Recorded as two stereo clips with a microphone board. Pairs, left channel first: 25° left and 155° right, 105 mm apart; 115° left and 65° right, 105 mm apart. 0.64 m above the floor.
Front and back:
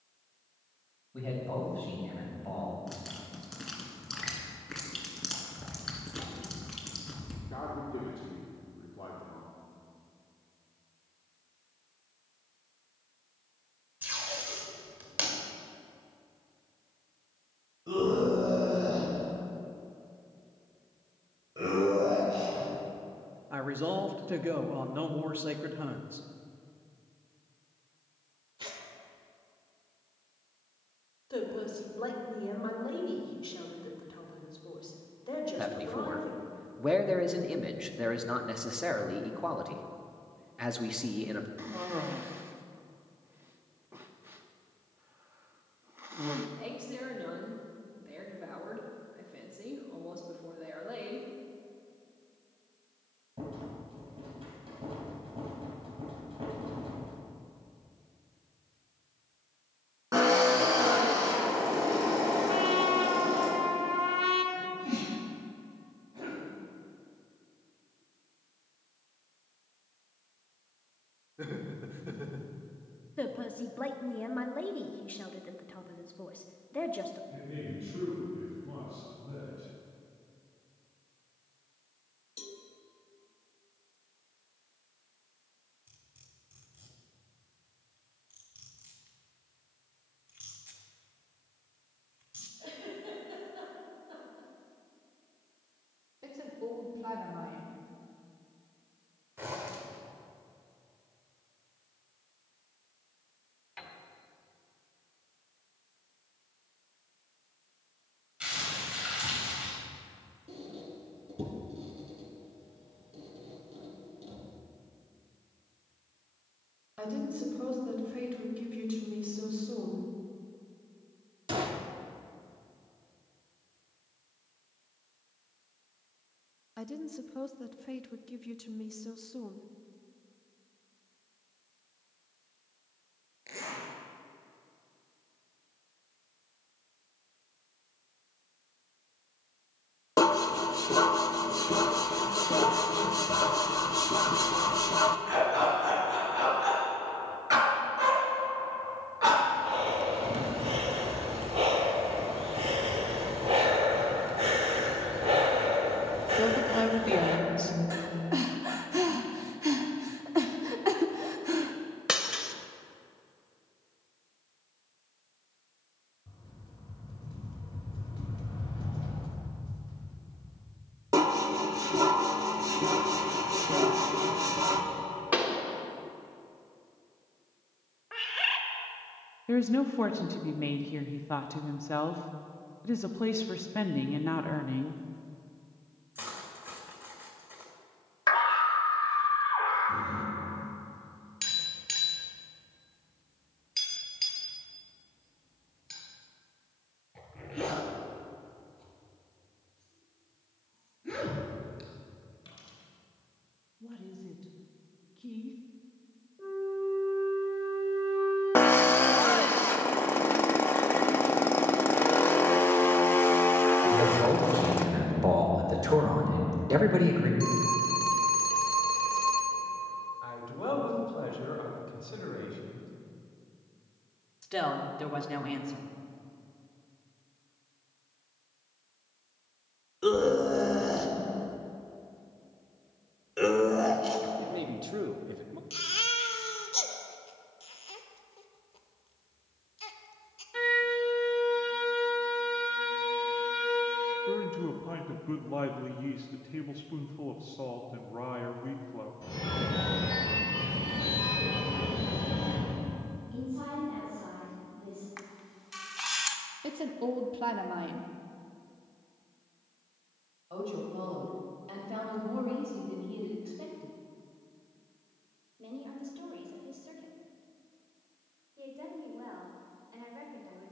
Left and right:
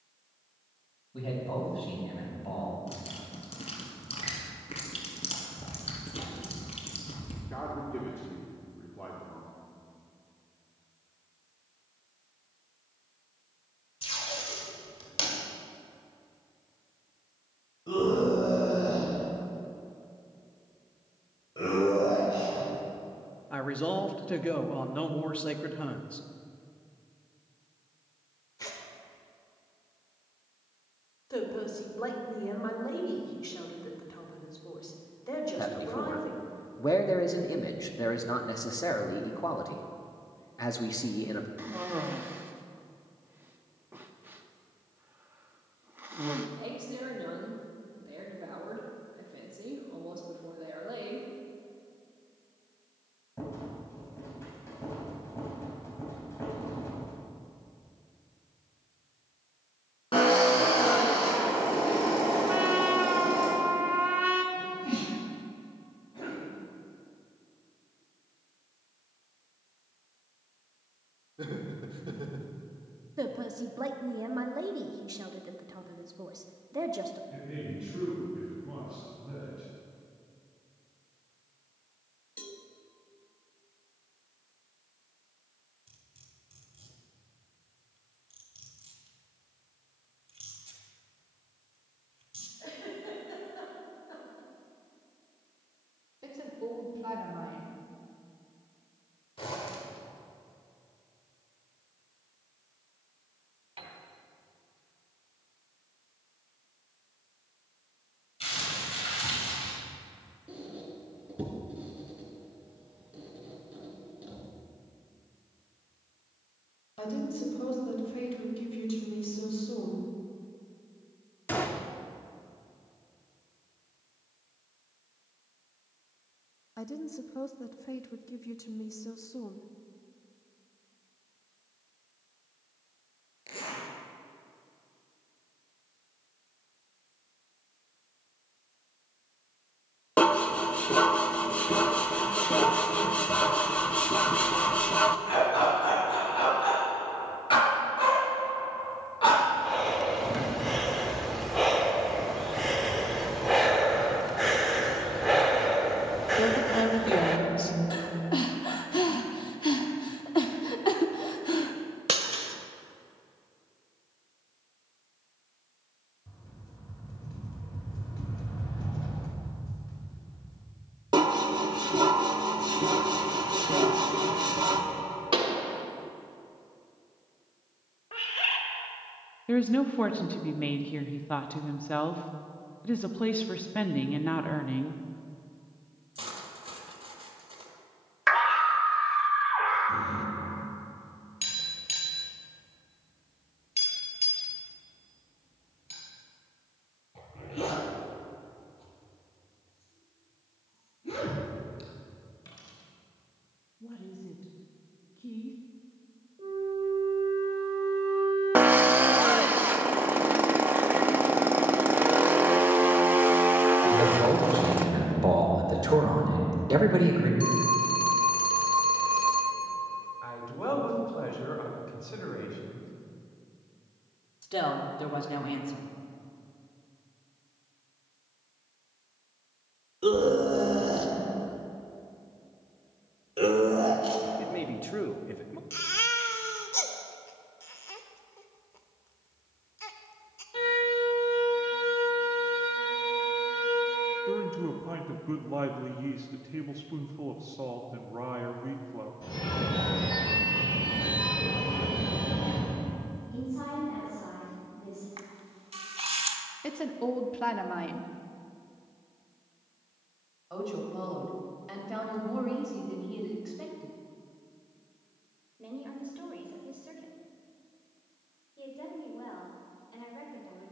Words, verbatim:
We had publishing in it involved. God would give it to you, replied the monk. I resolved to go on no more sacred hunts. "Sir Percy Blakeney and my lady," he shouted at the top of his voice. "They're just seventy-four. Arriving." Where there is an image, there is not necessarily equality. As we see in a... Eggs there are none. They are devoured, I fancy, almost before they are laid. "Sir Percy Blakeney and my lady," he shouted at the top of his voice. "They're just..." "It may be true if once I'll let it." It's an old plan of mine. I didn't suppose that fate would give you to me so soon. I didn't suppose that fate would give you to me so soon. There is no fortune to be made here, he thought to himself. It is a place for spending and not earning. What is it, Keith? The gold came in at the ball at the Turon, and everybody agreed. I dwell with pleasure on the consideration. Still, there was no answer. It may be true if it... Stir into a pint of good lively yeast a tablespoonful of salt and rye or wheat flour. Inside and outside, this... It's an old plan of mine. Ojo followed, and found it more easy than he had expected. Many are the stories of his circuit. He had done me well, and I reckoned I would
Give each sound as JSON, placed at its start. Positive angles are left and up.
{"t": 1.1, "sound": "a man speaking", "azimuth_deg": 95, "distance_m": 4.5}
{"t": 2.9, "sound": "dripping", "azimuth_deg": 110, "distance_m": 2.0}
{"t": 7.5, "sound": "a man speaking", "azimuth_deg": 50, "distance_m": 1.8}
{"t": 14.0, "sound": "tape being pulled", "azimuth_deg": 130, "distance_m": 2.0}
{"t": 17.9, "sound": "a scream", "azimuth_deg": 155, "distance_m": 2.5}
{"t": 23.5, "sound": "a man speaking", "azimuth_deg": 170, "distance_m": 0.8}
{"t": 28.6, "sound": "tearing paper", "azimuth_deg": 165, "distance_m": 1.6}
{"t": 31.3, "sound": "a woman speaking", "azimuth_deg": 65, "distance_m": 2.5}
{"t": 35.6, "sound": "a man speaking", "azimuth_deg": 125, "distance_m": 1.1}
{"t": 41.6, "sound": "a cough", "azimuth_deg": -115, "distance_m": 1.0}
{"t": 46.6, "sound": "a woman speaking", "azimuth_deg": -85, "distance_m": 1.6}
{"t": 53.4, "sound": "a rattle", "azimuth_deg": 175, "distance_m": 3.5}
{"t": 60.1, "sound": "a drill", "azimuth_deg": 145, "distance_m": 4.5}
{"t": 62.5, "sound": "a trumpet", "azimuth_deg": -140, "distance_m": 1.1}
{"t": 64.5, "sound": "a sneeze", "azimuth_deg": 80, "distance_m": 4.0}
{"t": 66.1, "sound": "a cough", "azimuth_deg": 155, "distance_m": 4.5}
{"t": 71.4, "sound": "laughter", "azimuth_deg": -90, "distance_m": 1.7}
{"t": 73.2, "sound": "a woman speaking", "azimuth_deg": -45, "distance_m": 0.9}
{"t": 77.3, "sound": "a man speaking", "azimuth_deg": -150, "distance_m": 5.0}
{"t": 82.4, "sound": "a cowbell", "azimuth_deg": 40, "distance_m": 1.2}
{"t": 85.9, "sound": "cutlery clinking", "azimuth_deg": -90, "distance_m": 2.5}
{"t": 92.6, "sound": "a giggle", "azimuth_deg": 165, "distance_m": 3.5}
{"t": 96.2, "sound": "a woman speaking", "azimuth_deg": -110, "distance_m": 2.0}
{"t": 99.4, "sound": "a zipper", "azimuth_deg": 135, "distance_m": 1.9}
{"t": 103.8, "sound": "a piano", "azimuth_deg": -65, "distance_m": 2.0}
{"t": 108.4, "sound": "crumpling", "azimuth_deg": 125, "distance_m": 3.5}
{"t": 110.5, "sound": "a squeak", "azimuth_deg": -145, "distance_m": 2.5}
{"t": 117.0, "sound": "a woman speaking", "azimuth_deg": 125, "distance_m": 3.0}
{"t": 121.5, "sound": "a gunshot", "azimuth_deg": 180, "distance_m": 1.0}
{"t": 126.8, "sound": "a woman speaking", "azimuth_deg": 105, "distance_m": 0.6}
{"t": 133.5, "sound": "a zipper", "azimuth_deg": 145, "distance_m": 3.0}
{"t": 140.2, "sound": "dishes clattering", "azimuth_deg": 45, "distance_m": 0.5}
{"t": 145.3, "sound": "a dog barking", "azimuth_deg": 150, "distance_m": 5.0}
{"t": 149.6, "sound": "breathing", "azimuth_deg": -160, "distance_m": 1.2}
{"t": 156.4, "sound": "a woman speaking", "azimuth_deg": 100, "distance_m": 1.1}
{"t": 157.9, "sound": "breathing", "azimuth_deg": 145, "distance_m": 0.8}
{"t": 162.1, "sound": "breaking glass", "azimuth_deg": -75, "distance_m": 0.9}
{"t": 166.3, "sound": "a rattle", "azimuth_deg": 65, "distance_m": 2.5}
{"t": 171.1, "sound": "dishes clattering", "azimuth_deg": -105, "distance_m": 0.8}
{"t": 175.3, "sound": "a pop", "azimuth_deg": -85, "distance_m": 1.5}
{"t": 178.1, "sound": "a bird", "azimuth_deg": 110, "distance_m": 1.4}
{"t": 179.5, "sound": "a woman speaking", "azimuth_deg": 55, "distance_m": 0.6}
{"t": 186.2, "sound": "cutlery clinking", "azimuth_deg": -90, "distance_m": 1.9}
{"t": 188.3, "sound": "a scream", "azimuth_deg": 25, "distance_m": 1.6}
{"t": 191.4, "sound": "tapping", "azimuth_deg": 110, "distance_m": 3.5}
{"t": 197.2, "sound": "a zipper", "azimuth_deg": 105, "distance_m": 3.0}
{"t": 202.4, "sound": "a dropped coin", "azimuth_deg": 65, "distance_m": 3.0}
{"t": 203.8, "sound": "a woman speaking", "azimuth_deg": 105, "distance_m": 1.0}
{"t": 206.4, "sound": "a flute", "azimuth_deg": -85, "distance_m": 3.0}
{"t": 208.6, "sound": "a drill", "azimuth_deg": -20, "distance_m": 0.6}
{"t": 213.8, "sound": "a man speaking", "azimuth_deg": -110, "distance_m": 2.0}
{"t": 217.4, "sound": "a phone ringing", "azimuth_deg": -110, "distance_m": 1.2}
{"t": 220.2, "sound": "a man speaking", "azimuth_deg": 65, "distance_m": 2.5}
{"t": 224.4, "sound": "a woman speaking", "azimuth_deg": 105, "distance_m": 1.6}
{"t": 230.0, "sound": "a scream", "azimuth_deg": -70, "distance_m": 1.8}
{"t": 234.4, "sound": "a man speaking", "azimuth_deg": 180, "distance_m": 0.9}
{"t": 235.7, "sound": "a baby crying", "azimuth_deg": 45, "distance_m": 0.8}
{"t": 240.5, "sound": "a violin", "azimuth_deg": 105, "distance_m": 1.9}
{"t": 244.3, "sound": "a man speaking", "azimuth_deg": -25, "distance_m": 0.7}
{"t": 249.2, "sound": "a phone ringing", "azimuth_deg": 70, "distance_m": 1.4}
{"t": 253.3, "sound": "a woman speaking", "azimuth_deg": 170, "distance_m": 4.5}
{"t": 255.2, "sound": "a camera shutter", "azimuth_deg": -70, "distance_m": 0.9}
{"t": 256.6, "sound": "a woman speaking", "azimuth_deg": -170, "distance_m": 1.0}
{"t": 260.5, "sound": "a woman speaking", "azimuth_deg": -155, "distance_m": 3.5}
{"t": 265.6, "sound": "a woman speaking", "azimuth_deg": -145, "distance_m": 2.5}
{"t": 268.6, "sound": "a woman speaking", "azimuth_deg": 150, "distance_m": 3.0}